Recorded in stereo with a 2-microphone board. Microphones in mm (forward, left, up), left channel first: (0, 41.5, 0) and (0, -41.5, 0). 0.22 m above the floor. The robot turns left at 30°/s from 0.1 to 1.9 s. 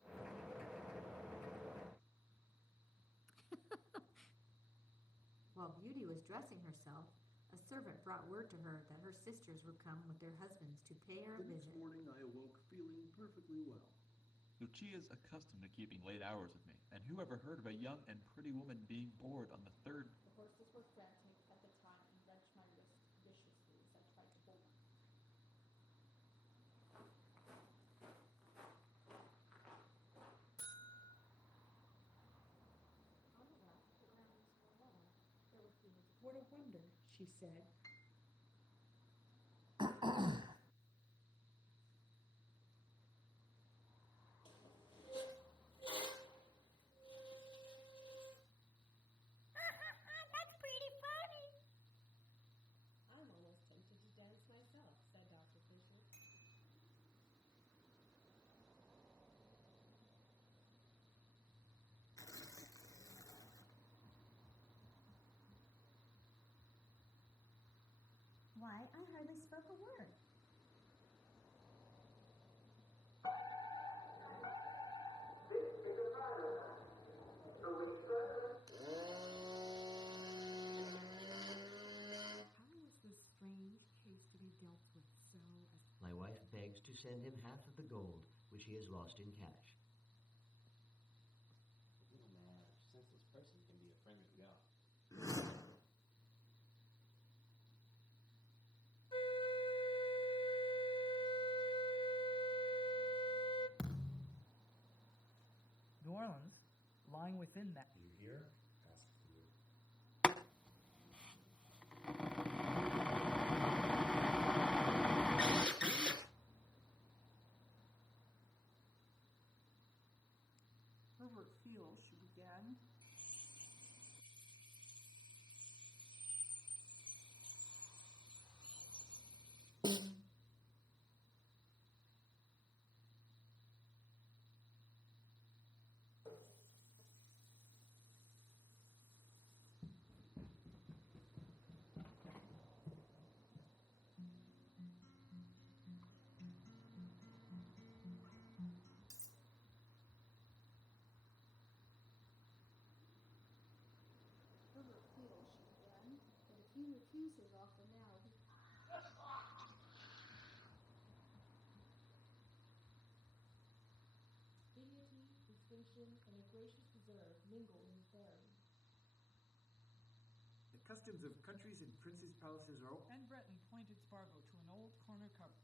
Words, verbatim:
While Beauty was dressing herself, a servant brought word to her that her sisters would come with their husbands to pay her a visit. The next morning I awoke feeling perfectly well. Lucia's accustomed to keeping late hours with me, and who ever heard of a young and pretty woman being bored on the third... The horses were frantic at the time and wrenched my wrist viciously as I tried to hold them. What a wonder, she said. Myself, said Doctor Fisher. Why, I hardly spoke a word. My wife begs to send him half of the gold, which he has lost in cash. You know, man, a senseless person can be a friend of God. New Orleans, lying within that. You hear? Ask you. Herbert Field, she began. But if he refuses offer now, he... Dignity, distinction, and a gracious reserve mingle in his bearing. The customs of countries and princes' palaces are open. And Breton pointed Spargo to an old corner cupboard.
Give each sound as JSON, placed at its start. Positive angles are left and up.
{"t": 3.3, "sound": "a giggle", "side_deg": 5, "distance_m": 0.5}
{"t": 5.5, "sound": "a woman speaking", "side_deg": -35, "distance_m": 2.0}
{"t": 11.3, "sound": "a man speaking", "side_deg": 40, "distance_m": 3.5}
{"t": 14.6, "sound": "a man speaking", "side_deg": -10, "distance_m": 1.0}
{"t": 20.2, "sound": "a woman speaking", "side_deg": 70, "distance_m": 5.5}
{"t": 26.7, "sound": "footsteps", "side_deg": 0, "distance_m": 10.0}
{"t": 30.6, "sound": "a buzzer", "side_deg": 45, "distance_m": 6.5}
{"t": 33.3, "sound": "a woman speaking", "side_deg": 75, "distance_m": 8.5}
{"t": 36.2, "sound": "a woman speaking", "side_deg": 10, "distance_m": 4.0}
{"t": 37.8, "sound": "a piano", "side_deg": 45, "distance_m": 0.8}
{"t": 39.8, "sound": "throat clearing", "side_deg": -65, "distance_m": 1.8}
{"t": 44.5, "sound": "a squeak", "side_deg": 80, "distance_m": 4.5}
{"t": 49.5, "sound": "laughter", "side_deg": 15, "distance_m": 1.5}
{"t": 53.1, "sound": "a woman speaking", "side_deg": 75, "distance_m": 4.0}
{"t": 56.1, "sound": "a bicycle bell", "side_deg": 25, "distance_m": 8.5}
{"t": 62.2, "sound": "tearing paper", "side_deg": 40, "distance_m": 1.8}
{"t": 68.5, "sound": "a woman speaking", "side_deg": 35, "distance_m": 1.5}
{"t": 73.2, "sound": "a fire alarm", "side_deg": 55, "distance_m": 5.5}
{"t": 78.7, "sound": "a blender", "side_deg": -50, "distance_m": 1.9}
{"t": 82.5, "sound": "a woman speaking", "side_deg": 25, "distance_m": 2.0}
{"t": 86.0, "sound": "a man speaking", "side_deg": 15, "distance_m": 2.5}
{"t": 92.0, "sound": "a man speaking", "side_deg": 75, "distance_m": 7.5}
{"t": 95.1, "sound": "a whoosh", "side_deg": 40, "distance_m": 3.0}
{"t": 99.1, "sound": "a flute", "side_deg": 85, "distance_m": 0.6}
{"t": 103.8, "sound": "a thud", "side_deg": 5, "distance_m": 4.0}
{"t": 106.0, "sound": "a man speaking", "side_deg": 20, "distance_m": 1.0}
{"t": 107.9, "sound": "a man speaking", "side_deg": -30, "distance_m": 6.0}
{"t": 110.2, "sound": "boiling", "side_deg": 10, "distance_m": 0.7}
{"t": 115.4, "sound": "a drill", "side_deg": 10, "distance_m": 2.5}
{"t": 121.2, "sound": "a woman speaking", "side_deg": -30, "distance_m": 1.4}
{"t": 123.0, "sound": "a drill", "side_deg": 65, "distance_m": 4.5}
{"t": 129.8, "sound": "a snare drum", "side_deg": -60, "distance_m": 1.1}
{"t": 136.2, "sound": "a running tap", "side_deg": 30, "distance_m": 7.0}
{"t": 139.8, "sound": "running footsteps", "side_deg": -30, "distance_m": 1.5}
{"t": 144.2, "sound": "a guitar", "side_deg": 35, "distance_m": 7.0}
{"t": 149.1, "sound": "cutlery clinking", "side_deg": -40, "distance_m": 0.9}
{"t": 154.7, "sound": "a woman speaking", "side_deg": 60, "distance_m": 7.5}
{"t": 158.5, "sound": "a cough", "side_deg": 70, "distance_m": 6.0}
{"t": 164.8, "sound": "a woman speaking", "side_deg": 0, "distance_m": 10.0}
{"t": 170.7, "sound": "a man speaking", "side_deg": 30, "distance_m": 2.5}
{"t": 173.1, "sound": "a man speaking", "side_deg": -5, "distance_m": 1.8}